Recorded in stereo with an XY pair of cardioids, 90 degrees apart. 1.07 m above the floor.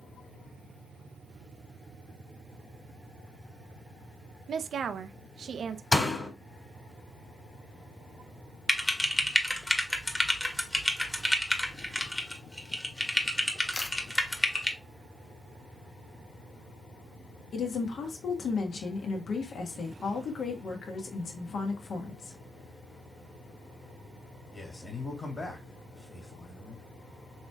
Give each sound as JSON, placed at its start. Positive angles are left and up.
{"t": 4.5, "sound": "a woman speaking", "azimuth_deg": -60, "distance_m": 0.5}
{"t": 5.9, "sound": "a door slam", "azimuth_deg": 20, "distance_m": 2.0}
{"t": 8.7, "sound": "typing on a keyboard", "azimuth_deg": 5, "distance_m": 1.3}
{"t": 13.7, "sound": "a camera shutter", "azimuth_deg": 30, "distance_m": 0.8}
{"t": 17.5, "sound": "a woman speaking", "azimuth_deg": 60, "distance_m": 1.5}
{"t": 24.5, "sound": "a man speaking", "azimuth_deg": 25, "distance_m": 2.0}